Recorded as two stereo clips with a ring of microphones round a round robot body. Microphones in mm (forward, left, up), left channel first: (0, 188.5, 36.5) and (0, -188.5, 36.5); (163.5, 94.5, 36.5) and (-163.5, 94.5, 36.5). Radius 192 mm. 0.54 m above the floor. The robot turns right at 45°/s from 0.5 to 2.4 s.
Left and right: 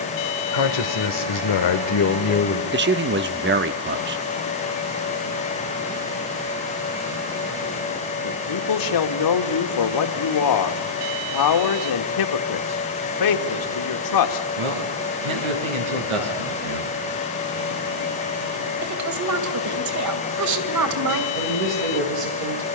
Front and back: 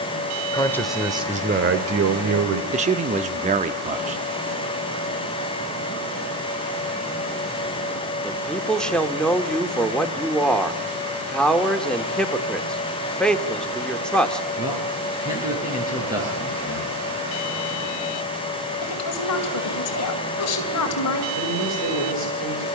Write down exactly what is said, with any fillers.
Consciousness is not ideal merely. The shooting was very close. The people shall know you for what you are, cowards and hypocrites, faithless to your trust. No, kidnapping and truth doesn't. It was not for the detail. I should not mind. In this day of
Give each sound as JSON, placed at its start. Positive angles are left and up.
{"t": 0.5, "sound": "a man speaking", "azimuth_deg": 75, "distance_m": 1.8}
{"t": 2.7, "sound": "a man speaking", "azimuth_deg": -125, "distance_m": 0.9}
{"t": 8.2, "sound": "a man speaking", "azimuth_deg": 85, "distance_m": 2.0}
{"t": 14.6, "sound": "a man speaking", "azimuth_deg": -100, "distance_m": 6.5}
{"t": 18.8, "sound": "a woman speaking", "azimuth_deg": -45, "distance_m": 3.0}
{"t": 21.4, "sound": "a man speaking", "azimuth_deg": -110, "distance_m": 9.5}